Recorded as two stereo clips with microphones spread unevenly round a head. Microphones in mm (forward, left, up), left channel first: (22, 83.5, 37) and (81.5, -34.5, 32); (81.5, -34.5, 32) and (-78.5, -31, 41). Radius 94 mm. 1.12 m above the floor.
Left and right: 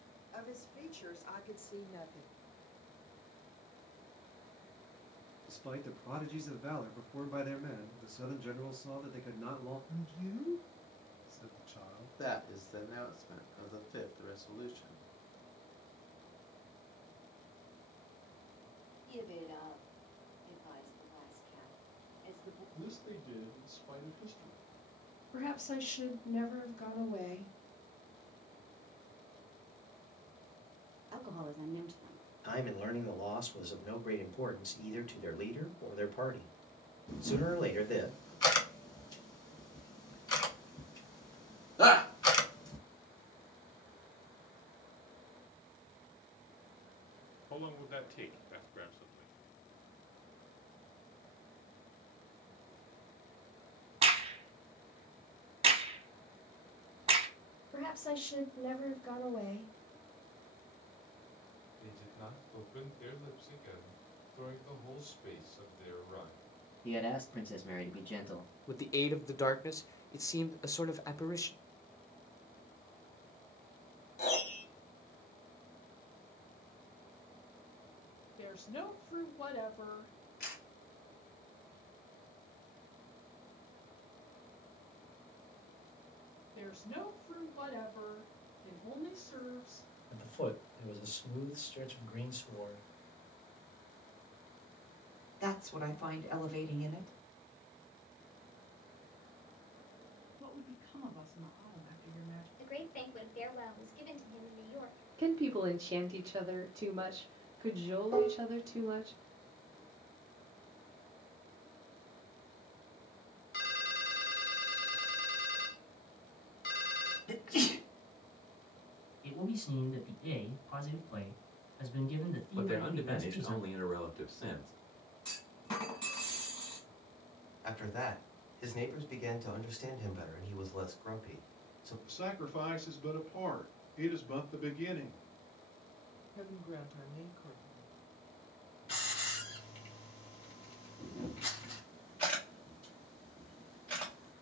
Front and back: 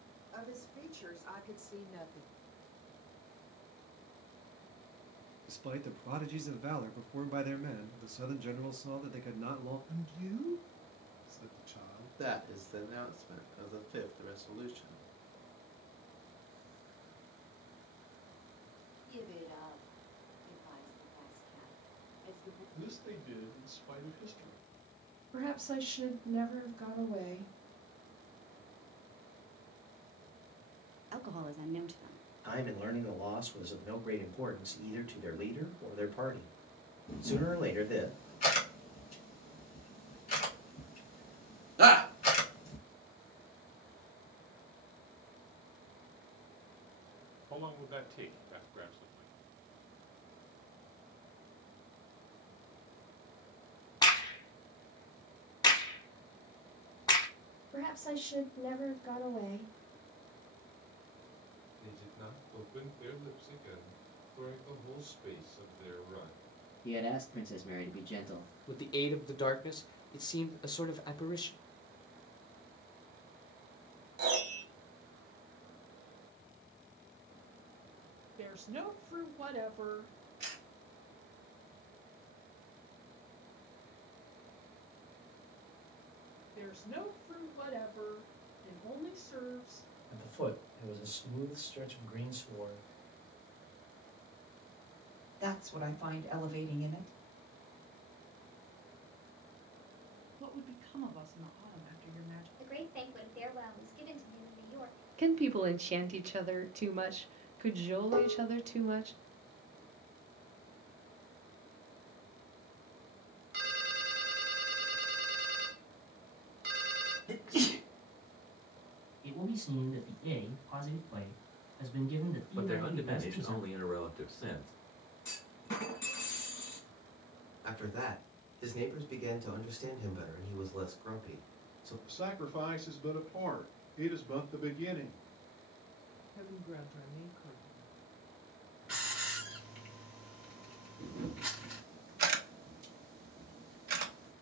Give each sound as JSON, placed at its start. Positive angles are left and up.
{"t": 0.3, "sound": "a woman speaking", "azimuth_deg": 110, "distance_m": 1.2}
{"t": 5.5, "sound": "a man speaking", "azimuth_deg": -160, "distance_m": 0.5}
{"t": 9.9, "sound": "a man speaking", "azimuth_deg": -155, "distance_m": 1.3}
{"t": 12.2, "sound": "a man speaking", "azimuth_deg": 155, "distance_m": 0.7}
{"t": 19.1, "sound": "a woman speaking", "azimuth_deg": 80, "distance_m": 1.6}
{"t": 22.7, "sound": "a man speaking", "azimuth_deg": -170, "distance_m": 1.2}
{"t": 25.3, "sound": "a woman speaking", "azimuth_deg": 120, "distance_m": 1.0}
{"t": 31.1, "sound": "a woman speaking", "azimuth_deg": -130, "distance_m": 0.6}
{"t": 32.4, "sound": "a man speaking", "azimuth_deg": 100, "distance_m": 1.3}
{"t": 37.1, "sound": "a camera shutter", "azimuth_deg": 55, "distance_m": 1.0}
{"t": 41.8, "sound": "a shout", "azimuth_deg": 180, "distance_m": 1.1}
{"t": 47.5, "sound": "a man speaking", "azimuth_deg": 115, "distance_m": 0.7}
{"t": 54.0, "sound": "a crack", "azimuth_deg": -50, "distance_m": 0.8}
{"t": 57.7, "sound": "a woman speaking", "azimuth_deg": 65, "distance_m": 1.7}
{"t": 61.8, "sound": "a man speaking", "azimuth_deg": 120, "distance_m": 2.0}
{"t": 66.8, "sound": "a man speaking", "azimuth_deg": 60, "distance_m": 1.1}
{"t": 68.7, "sound": "a man speaking", "azimuth_deg": 55, "distance_m": 0.5}
{"t": 74.2, "sound": "a piano", "azimuth_deg": 150, "distance_m": 1.0}
{"t": 78.4, "sound": "a woman speaking", "azimuth_deg": 145, "distance_m": 0.7}
{"t": 80.4, "sound": "a camera shutter", "azimuth_deg": 125, "distance_m": 1.4}
{"t": 86.5, "sound": "a woman speaking", "azimuth_deg": 75, "distance_m": 1.7}
{"t": 90.1, "sound": "a man speaking", "azimuth_deg": 100, "distance_m": 1.8}
{"t": 95.4, "sound": "a woman speaking", "azimuth_deg": 110, "distance_m": 2.0}
{"t": 100.4, "sound": "a woman speaking", "azimuth_deg": -135, "distance_m": 1.1}
{"t": 102.6, "sound": "a woman speaking", "azimuth_deg": 95, "distance_m": 1.6}
{"t": 105.2, "sound": "a woman speaking", "azimuth_deg": -130, "distance_m": 0.5}
{"t": 108.1, "sound": "dishes clattering", "azimuth_deg": -145, "distance_m": 0.5}
{"t": 113.5, "sound": "a ringtone", "azimuth_deg": 140, "distance_m": 0.7}
{"t": 117.3, "sound": "a sneeze", "azimuth_deg": 105, "distance_m": 1.4}
{"t": 119.2, "sound": "a man speaking", "azimuth_deg": 115, "distance_m": 2.0}
{"t": 122.5, "sound": "a man speaking", "azimuth_deg": 75, "distance_m": 1.7}
{"t": 125.2, "sound": "a clunk", "azimuth_deg": 70, "distance_m": 1.5}
{"t": 127.6, "sound": "a man speaking", "azimuth_deg": 120, "distance_m": 2.0}
{"t": 132.1, "sound": "a man speaking", "azimuth_deg": 115, "distance_m": 1.3}
{"t": 136.3, "sound": "a woman speaking", "azimuth_deg": 75, "distance_m": 1.0}
{"t": 138.9, "sound": "a hiss", "azimuth_deg": 95, "distance_m": 1.0}
{"t": 141.0, "sound": "a camera shutter", "azimuth_deg": -160, "distance_m": 0.6}